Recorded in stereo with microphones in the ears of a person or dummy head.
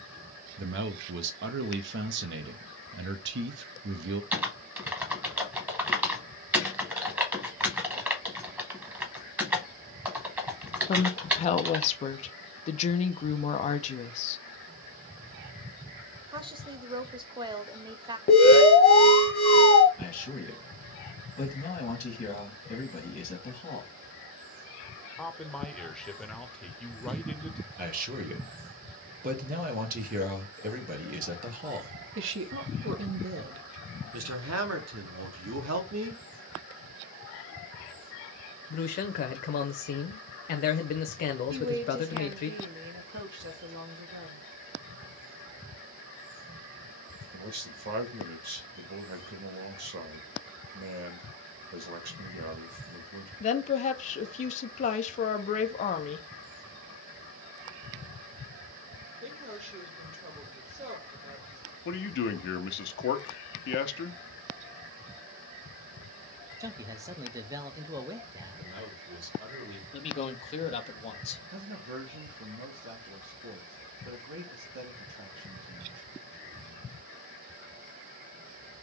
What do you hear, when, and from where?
0.6 s a man speaking: 65° right (ahead or behind), 0.6 m
4.3 s typing on a keyboard: 15° right (ahead or behind), 0.8 m
10.9 s a woman speaking: 35° left (ahead or behind), 0.6 m
16.3 s a woman speaking: 25° right (ahead or behind), 0.6 m
18.3 s an alarm: 40° left (ahead or behind), 1.0 m
20.0 s a man speaking: 35° left (ahead or behind), 1.7 m
25.2 s a man speaking: 5° left (ahead or behind), 0.5 m
27.8 s a man speaking: 45° right (ahead or behind), 1.1 m
32.1 s a woman speaking: 70° right (ahead or behind), 0.9 m
34.1 s a man speaking: 70° right (ahead or behind), 0.9 m
38.7 s a man speaking: 45° left (ahead or behind), 0.6 m
41.5 s a woman speaking: 55° right (ahead or behind), 1.0 m
47.3 s a man speaking: 60° right (ahead or behind), 1.1 m
53.4 s a woman speaking: 40° left (ahead or behind), 0.8 m
59.2 s a woman speaking: 35° right (ahead or behind), 1.9 m
61.9 s a man speaking: 65° left (ahead or behind), 0.9 m
66.6 s a man speaking: 15° right (ahead or behind), 0.7 m
68.5 s a man speaking: 80° right, 1.5 m
69.9 s a man speaking: 35° left (ahead or behind), 1.1 m
71.5 s a man speaking: 75° right (ahead or behind), 1.0 m